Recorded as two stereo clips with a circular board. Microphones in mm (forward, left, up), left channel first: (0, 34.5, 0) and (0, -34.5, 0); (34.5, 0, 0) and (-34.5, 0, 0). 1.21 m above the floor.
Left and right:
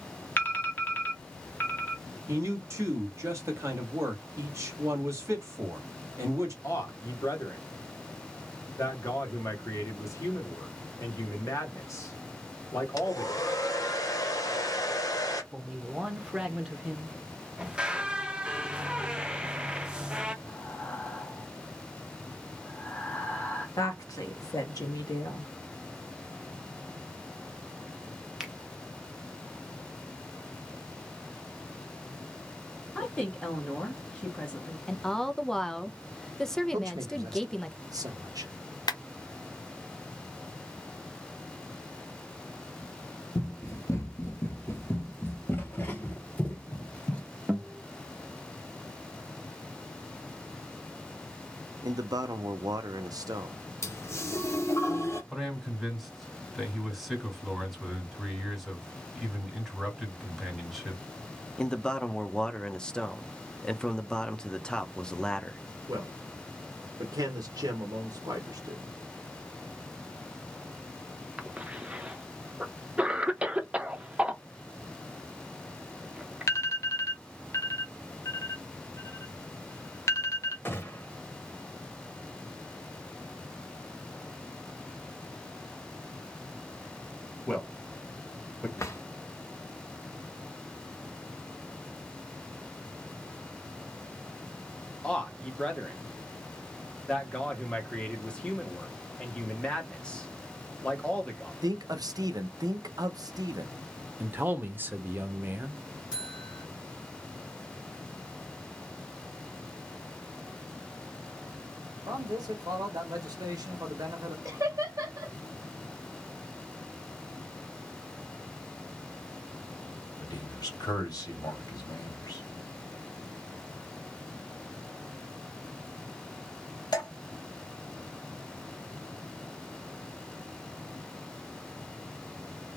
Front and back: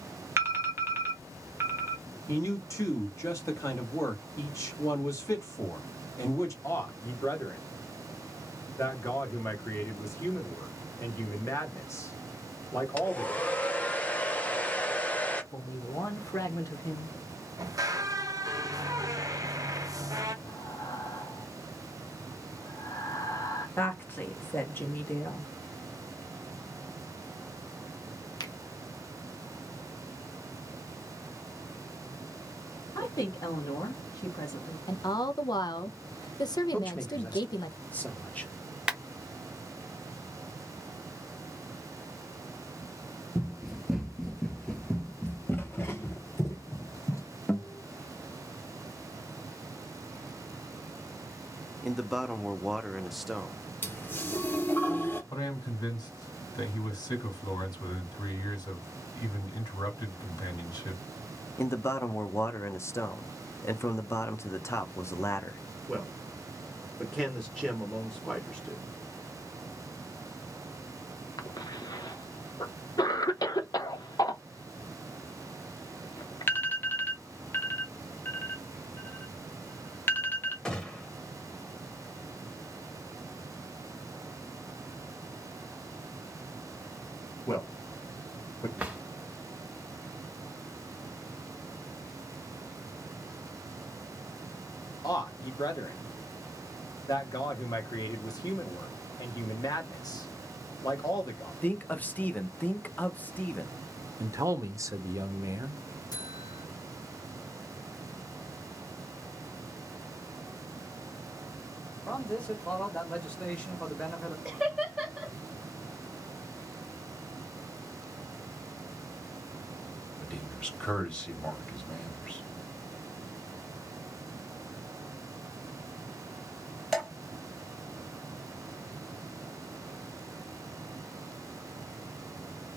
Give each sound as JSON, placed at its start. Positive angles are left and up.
{"t": 0.4, "sound": "an alarm", "azimuth_deg": 145, "distance_m": 1.1}
{"t": 2.3, "sound": "a man speaking", "azimuth_deg": -40, "distance_m": 1.5}
{"t": 6.6, "sound": "a man speaking", "azimuth_deg": 45, "distance_m": 1.4}
{"t": 13.0, "sound": "a hair dryer", "azimuth_deg": 65, "distance_m": 0.8}
{"t": 15.5, "sound": "a man speaking", "azimuth_deg": -15, "distance_m": 1.0}
{"t": 17.6, "sound": "a squeak", "azimuth_deg": -165, "distance_m": 0.5}
{"t": 20.4, "sound": "breathing", "azimuth_deg": 20, "distance_m": 1.2}
{"t": 23.8, "sound": "a woman speaking", "azimuth_deg": 60, "distance_m": 1.4}
{"t": 28.4, "sound": "a finger snap", "azimuth_deg": -5, "distance_m": 0.7}
{"t": 33.0, "sound": "a woman speaking", "azimuth_deg": 10, "distance_m": 1.4}
{"t": 34.9, "sound": "a woman speaking", "azimuth_deg": 10, "distance_m": 0.5}
{"t": 36.7, "sound": "a man speaking", "azimuth_deg": -65, "distance_m": 1.1}
{"t": 38.9, "sound": "a clap", "azimuth_deg": 100, "distance_m": 0.6}
{"t": 43.4, "sound": "running footsteps", "azimuth_deg": 105, "distance_m": 1.5}
{"t": 47.5, "sound": "a guitar", "azimuth_deg": -40, "distance_m": 0.6}
{"t": 51.8, "sound": "a man speaking", "azimuth_deg": -90, "distance_m": 0.7}
{"t": 53.8, "sound": "a toilet flushing", "azimuth_deg": 55, "distance_m": 1.0}
{"t": 55.3, "sound": "a man speaking", "azimuth_deg": 0, "distance_m": 2.0}
{"t": 61.6, "sound": "a man speaking", "azimuth_deg": 20, "distance_m": 0.6}
{"t": 65.9, "sound": "a man speaking", "azimuth_deg": -80, "distance_m": 1.0}
{"t": 71.4, "sound": "a cough", "azimuth_deg": -15, "distance_m": 0.8}
{"t": 76.5, "sound": "an alarm", "azimuth_deg": 55, "distance_m": 0.8}
{"t": 80.7, "sound": "a gunshot", "azimuth_deg": 70, "distance_m": 1.1}
{"t": 87.5, "sound": "a man speaking", "azimuth_deg": 10, "distance_m": 1.9}
{"t": 88.8, "sound": "a drawer", "azimuth_deg": 115, "distance_m": 0.9}
{"t": 95.0, "sound": "a man speaking", "azimuth_deg": 15, "distance_m": 1.3}
{"t": 101.6, "sound": "a man speaking", "azimuth_deg": -65, "distance_m": 0.6}
{"t": 104.2, "sound": "a man speaking", "azimuth_deg": -150, "distance_m": 0.6}
{"t": 106.1, "sound": "a buzzer", "azimuth_deg": -10, "distance_m": 2.0}
{"t": 112.1, "sound": "a man speaking", "azimuth_deg": -70, "distance_m": 1.4}
{"t": 114.5, "sound": "laughter", "azimuth_deg": -95, "distance_m": 0.7}
{"t": 120.2, "sound": "a man speaking", "azimuth_deg": 75, "distance_m": 1.9}
{"t": 126.9, "sound": "dripping", "azimuth_deg": 95, "distance_m": 1.7}